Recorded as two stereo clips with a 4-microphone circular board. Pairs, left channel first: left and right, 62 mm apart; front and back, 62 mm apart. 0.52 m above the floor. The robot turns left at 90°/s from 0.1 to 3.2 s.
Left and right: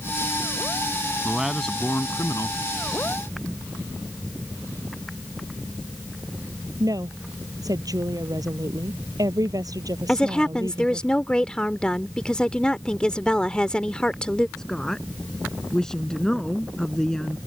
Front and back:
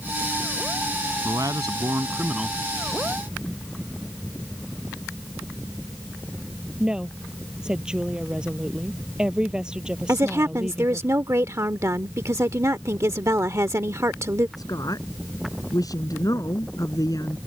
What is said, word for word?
The lad is a born criminal. No, said Julia resolutely. Every vestige of a As it happens, there is no great harm done, because I do not think Isabella has any heart to lose. Scott, wishing to know of the young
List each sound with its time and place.
1.2 s a man speaking: 155° right; by 2.6 s 85° left
6.8 s a woman speaking: 105° right
10.1 s a woman speaking: 160° left
14.6 s a woman speaking: 10° left